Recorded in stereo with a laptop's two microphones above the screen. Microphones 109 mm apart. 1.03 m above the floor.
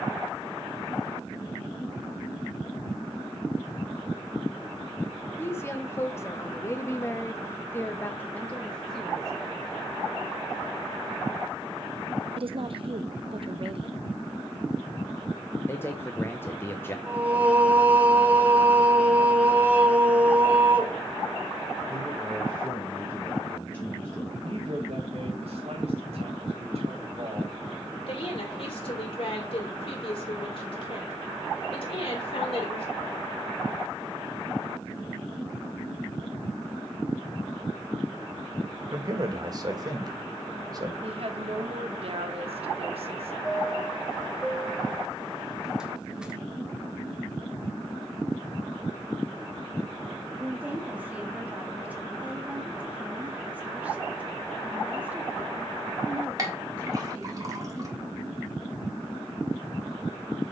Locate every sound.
5.4 s a woman speaking: 20° left (ahead or behind), 1.4 m; by 9.9 s centre (ahead or behind), 1.3 m
12.4 s a woman speaking: 55° right (ahead or behind), 0.7 m
15.7 s a man speaking: 20° left (ahead or behind), 0.8 m
17.1 s singing: 15° right (ahead or behind), 0.9 m
21.9 s a man speaking: 20° left (ahead or behind), 1.3 m
24.4 s a man speaking: 65° right (ahead or behind), 1.8 m
28.1 s a woman speaking: 55° left (ahead or behind), 3.5 m
38.9 s a man speaking: 35° right (ahead or behind), 1.6 m
41.0 s a woman speaking: 60° right (ahead or behind), 1.4 m
43.4 s a chime: 5° right (ahead or behind), 0.8 m
50.4 s a woman speaking: 15° right (ahead or behind), 1.3 m
56.4 s a clink: 35° right (ahead or behind), 1.4 m